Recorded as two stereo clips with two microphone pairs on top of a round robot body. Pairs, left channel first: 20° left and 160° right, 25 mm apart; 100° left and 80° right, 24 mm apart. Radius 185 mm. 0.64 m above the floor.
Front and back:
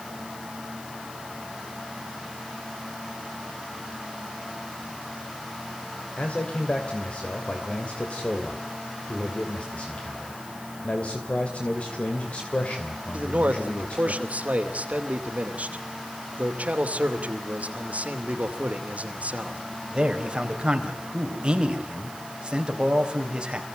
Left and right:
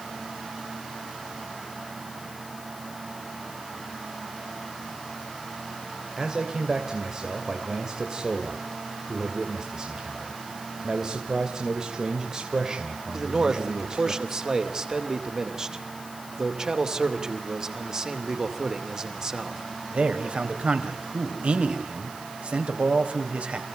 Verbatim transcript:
As I came back to myself, I glanced at Sola, who had witnessed this encounter, and I was surprised to note a strange expression upon the north, the proportion of slaves steadily diminished, though chattel servitude was on the same legal footing as in the south. There he found a convert who, aiming at him, sent a ball through his hat.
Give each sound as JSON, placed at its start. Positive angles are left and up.
{"t": 6.2, "sound": "a man speaking", "azimuth_deg": -25, "distance_m": 3.0}
{"t": 13.1, "sound": "a man speaking", "azimuth_deg": -140, "distance_m": 3.0}
{"t": 19.9, "sound": "a man speaking", "azimuth_deg": -110, "distance_m": 4.5}